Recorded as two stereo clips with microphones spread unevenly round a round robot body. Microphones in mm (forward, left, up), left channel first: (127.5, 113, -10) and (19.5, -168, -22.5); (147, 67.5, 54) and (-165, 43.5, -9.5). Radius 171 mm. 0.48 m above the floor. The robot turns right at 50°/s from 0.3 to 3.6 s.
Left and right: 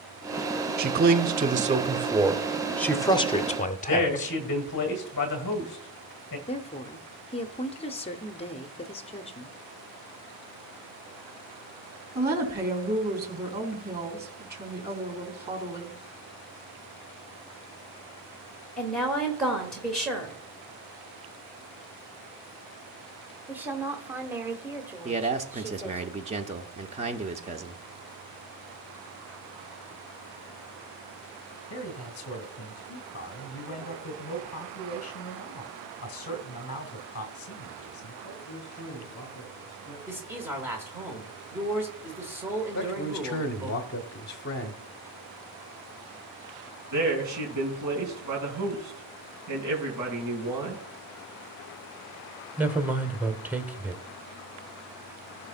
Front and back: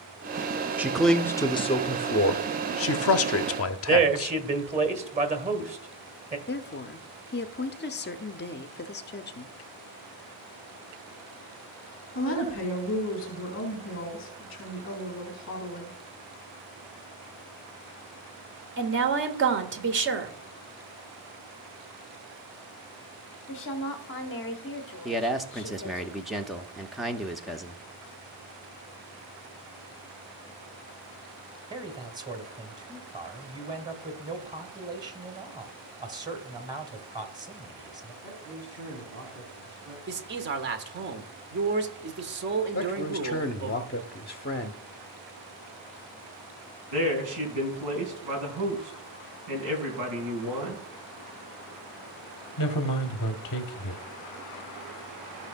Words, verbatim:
She clings to the silken floor. She frustrates my attacks. There she had been placed by the host. Therefore, he appointed a certain day for this judgment. The Lenape are rulers of their own hills, returned the other ruled haughtily. And now I am gone, to be sure. We shall not find Mary here, George. He had asked Princess Mary to be gentle and kind to his cousin. Carry that sort of thing too far, and you end up with no population at all. A certain amount of proximity, isn't there? This is our last home. Yours is the sole enduring rule. Beckford's turned and walked up to his friend. There she had been placed by the host, and everybody knew why. Never mind about taking it.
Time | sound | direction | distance
0.8 | a man speaking | 120° right | 0.8 m
3.9 | a man speaking | 125° left | 1.8 m
6.5 | a woman speaking | 30° left | 0.7 m
12.2 | a woman speaking | 55° right | 4 m
18.8 | a woman speaking | 160° left | 1.7 m
23.5 | a woman speaking | 35° right | 1.1 m
25.1 | a man speaking | 120° right | 0.7 m
31.7 | a man speaking | 115° left | 1.9 m
38.2 | a man speaking | 145° left | 3.5 m
40.1 | a man speaking | 170° left | 1.4 m
42.7 | a man speaking | 60° left | 0.9 m
46.9 | a man speaking | 150° right | 4 m
52.6 | a man speaking | 30° right | 1.1 m